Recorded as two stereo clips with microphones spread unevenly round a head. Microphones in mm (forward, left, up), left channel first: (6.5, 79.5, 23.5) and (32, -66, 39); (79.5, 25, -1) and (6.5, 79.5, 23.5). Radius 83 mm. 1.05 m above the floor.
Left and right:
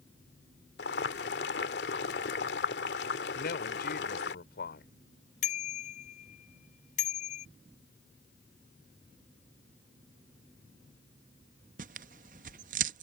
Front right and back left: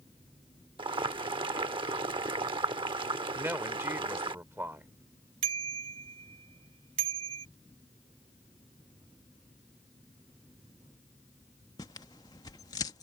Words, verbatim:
No, indeed, was the reply.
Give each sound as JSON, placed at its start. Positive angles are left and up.
{"t": 0.8, "sound": "boiling", "azimuth_deg": 125}
{"t": 3.4, "sound": "a woman speaking", "azimuth_deg": 80}
{"t": 5.4, "sound": "a bicycle bell", "azimuth_deg": 150}
{"t": 11.8, "sound": "tearing paper", "azimuth_deg": -105}